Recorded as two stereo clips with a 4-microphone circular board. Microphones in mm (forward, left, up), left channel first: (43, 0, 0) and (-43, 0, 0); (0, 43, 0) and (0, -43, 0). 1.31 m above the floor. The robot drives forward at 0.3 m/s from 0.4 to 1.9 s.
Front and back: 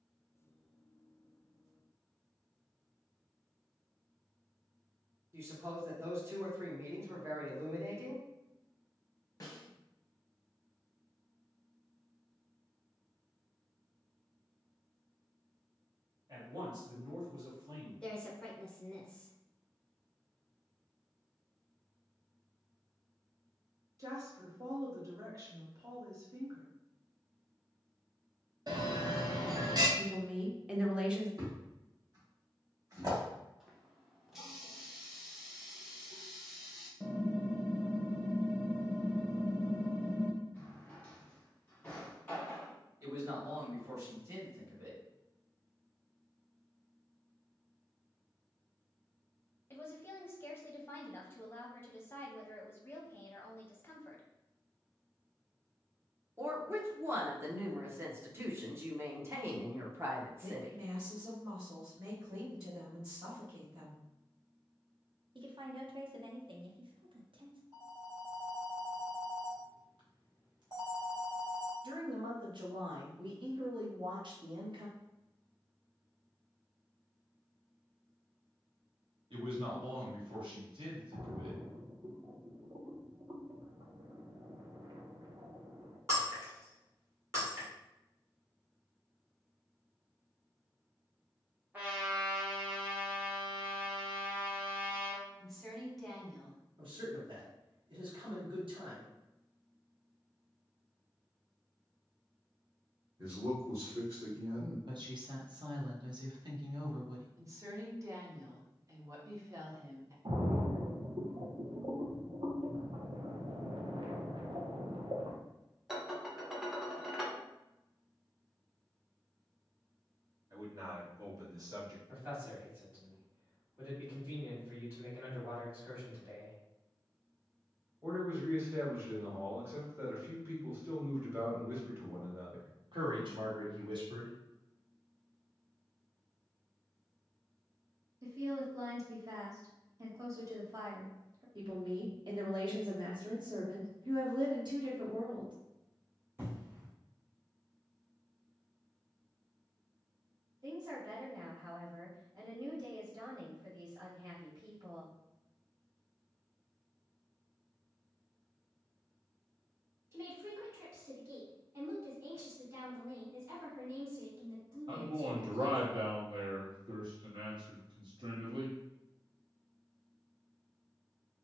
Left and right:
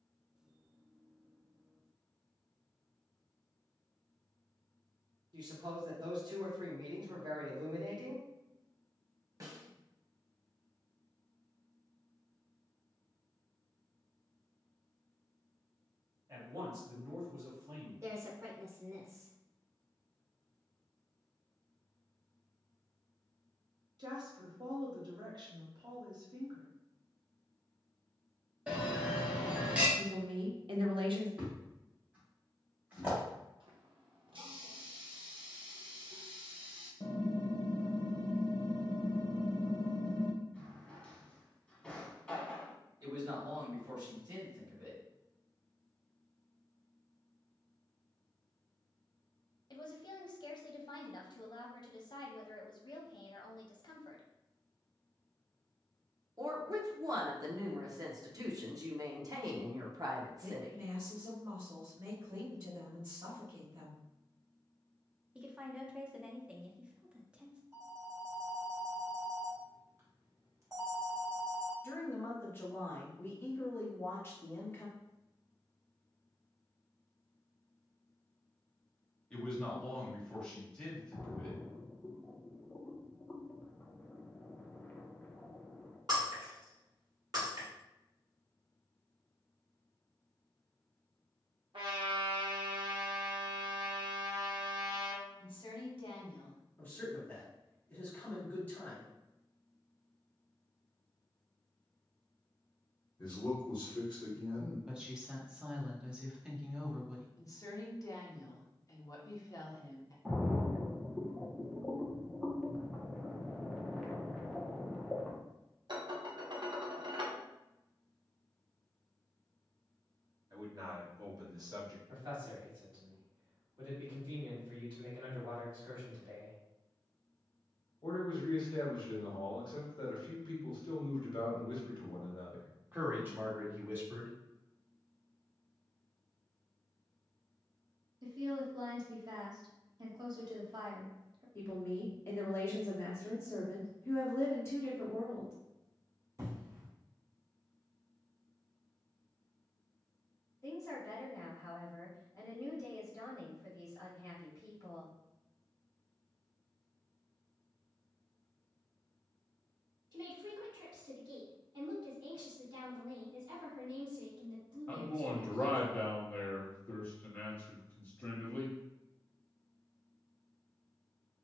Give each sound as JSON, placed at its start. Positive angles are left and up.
{"t": 5.3, "sound": "a man speaking", "azimuth_deg": -120, "distance_m": 0.9}
{"t": 9.4, "sound": "a snare drum", "azimuth_deg": -45, "distance_m": 0.6}
{"t": 16.3, "sound": "a man speaking", "azimuth_deg": -140, "distance_m": 1.4}
{"t": 18.0, "sound": "a woman speaking", "azimuth_deg": -75, "distance_m": 0.5}
{"t": 24.0, "sound": "a woman speaking", "azimuth_deg": -130, "distance_m": 1.0}
{"t": 28.7, "sound": "a bell", "azimuth_deg": -165, "distance_m": 0.6}
{"t": 30.0, "sound": "a woman speaking", "azimuth_deg": -100, "distance_m": 0.6}
{"t": 31.4, "sound": "a thud", "azimuth_deg": -155, "distance_m": 1.5}
{"t": 33.6, "sound": "a running tap", "azimuth_deg": -95, "distance_m": 0.7}
{"t": 37.0, "sound": "typing on a keyboard", "azimuth_deg": 100, "distance_m": 1.0}
{"t": 40.5, "sound": "a drawer", "azimuth_deg": 30, "distance_m": 0.9}
{"t": 43.0, "sound": "a man speaking", "azimuth_deg": -125, "distance_m": 1.7}
{"t": 49.7, "sound": "a woman speaking", "azimuth_deg": 60, "distance_m": 0.6}
{"t": 56.4, "sound": "a woman speaking", "azimuth_deg": -125, "distance_m": 0.7}
{"t": 60.4, "sound": "a woman speaking", "azimuth_deg": -125, "distance_m": 1.6}
{"t": 65.3, "sound": "a woman speaking", "azimuth_deg": -165, "distance_m": 0.6}
{"t": 67.7, "sound": "a phone ringing", "azimuth_deg": -145, "distance_m": 1.1}
{"t": 71.8, "sound": "a woman speaking", "azimuth_deg": 155, "distance_m": 0.8}
{"t": 79.3, "sound": "a man speaking", "azimuth_deg": 170, "distance_m": 1.3}
{"t": 81.1, "sound": "a splash", "azimuth_deg": 155, "distance_m": 0.5}
{"t": 86.1, "sound": "breaking glass", "azimuth_deg": -125, "distance_m": 1.5}
{"t": 91.7, "sound": "a trumpet", "azimuth_deg": -110, "distance_m": 1.0}
{"t": 95.4, "sound": "a woman speaking", "azimuth_deg": 90, "distance_m": 0.9}
{"t": 96.8, "sound": "a man speaking", "azimuth_deg": 160, "distance_m": 1.5}
{"t": 103.2, "sound": "a man speaking", "azimuth_deg": 130, "distance_m": 1.1}
{"t": 104.9, "sound": "a woman speaking", "azimuth_deg": -170, "distance_m": 0.8}
{"t": 107.4, "sound": "a woman speaking", "azimuth_deg": 130, "distance_m": 0.7}
{"t": 110.2, "sound": "a splash", "azimuth_deg": 180, "distance_m": 0.6}
{"t": 115.9, "sound": "dishes clattering", "azimuth_deg": -95, "distance_m": 0.6}
{"t": 120.5, "sound": "a man speaking", "azimuth_deg": -135, "distance_m": 1.1}
{"t": 122.1, "sound": "a man speaking", "azimuth_deg": -120, "distance_m": 1.6}
{"t": 128.0, "sound": "a man speaking", "azimuth_deg": 115, "distance_m": 1.1}
{"t": 132.9, "sound": "a man speaking", "azimuth_deg": -155, "distance_m": 1.1}
{"t": 138.2, "sound": "a woman speaking", "azimuth_deg": -125, "distance_m": 0.9}
{"t": 141.6, "sound": "a woman speaking", "azimuth_deg": 150, "distance_m": 1.1}
{"t": 146.4, "sound": "an explosion", "azimuth_deg": -125, "distance_m": 1.6}
{"t": 150.6, "sound": "a woman speaking", "azimuth_deg": 140, "distance_m": 1.3}
{"t": 160.1, "sound": "a woman speaking", "azimuth_deg": -120, "distance_m": 1.5}
{"t": 164.9, "sound": "a man speaking", "azimuth_deg": 155, "distance_m": 1.0}